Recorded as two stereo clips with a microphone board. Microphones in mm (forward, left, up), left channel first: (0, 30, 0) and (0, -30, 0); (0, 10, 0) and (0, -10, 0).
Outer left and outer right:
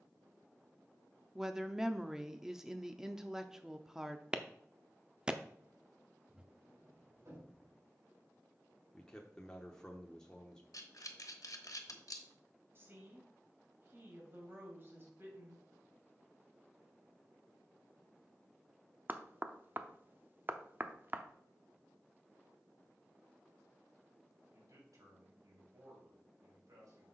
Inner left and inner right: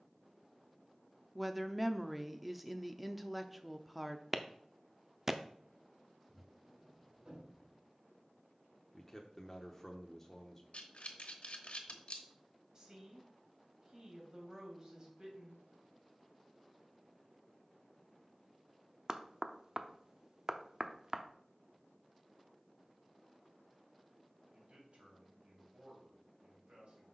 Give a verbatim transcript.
whether memory is in the intellectual part. We kept the matter from them as long as... See, he of the rose is bitten.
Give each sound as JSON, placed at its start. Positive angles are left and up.
{"t": 1.4, "sound": "a woman speaking", "side_deg": -10, "distance_m": 0.7}
{"t": 4.3, "sound": "a clap", "side_deg": -15, "distance_m": 0.6}
{"t": 6.5, "sound": "a sliding door", "side_deg": -50, "distance_m": 4.0}
{"t": 8.9, "sound": "a man speaking", "side_deg": 10, "distance_m": 1.0}
{"t": 10.7, "sound": "breathing", "side_deg": 65, "distance_m": 1.0}
{"t": 12.8, "sound": "a woman speaking", "side_deg": -40, "distance_m": 2.5}
{"t": 19.1, "sound": "knocking", "side_deg": -35, "distance_m": 0.6}
{"t": 24.5, "sound": "a man speaking", "side_deg": -75, "distance_m": 4.0}